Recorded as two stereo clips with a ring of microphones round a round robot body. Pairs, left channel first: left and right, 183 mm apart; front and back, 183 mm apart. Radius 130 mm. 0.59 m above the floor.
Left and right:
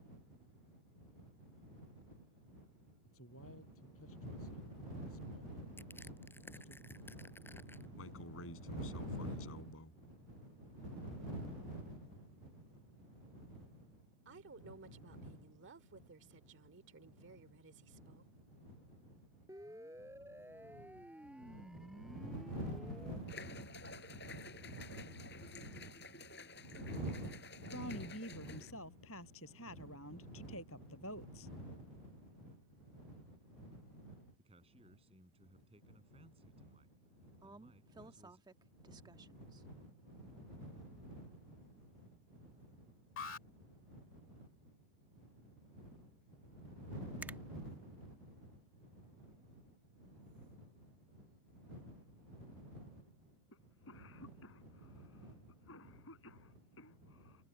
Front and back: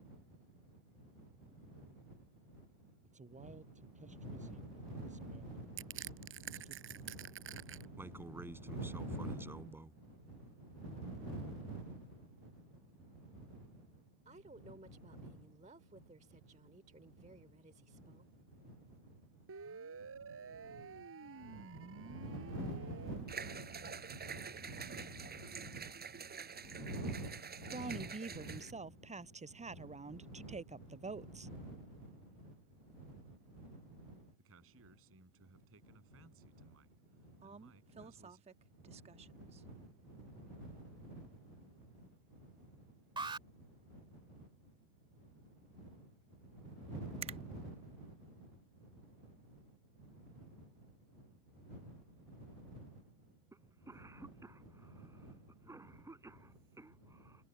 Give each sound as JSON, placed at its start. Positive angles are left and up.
{"t": 3.0, "sound": "a man speaking", "azimuth_deg": 130}
{"t": 5.8, "sound": "crushing", "azimuth_deg": 175}
{"t": 8.0, "sound": "a man speaking", "azimuth_deg": 100}
{"t": 14.2, "sound": "a woman speaking", "azimuth_deg": -115}
{"t": 19.5, "sound": "a siren", "azimuth_deg": -170}
{"t": 23.3, "sound": "a splash", "azimuth_deg": 145}
{"t": 27.7, "sound": "a woman speaking", "azimuth_deg": 125}
{"t": 34.4, "sound": "a man speaking", "azimuth_deg": -160}
{"t": 37.4, "sound": "a woman speaking", "azimuth_deg": -145}
{"t": 43.2, "sound": "an alarm", "azimuth_deg": 115}
{"t": 47.2, "sound": "a finger snap", "azimuth_deg": -165}
{"t": 53.5, "sound": "a cough", "azimuth_deg": 105}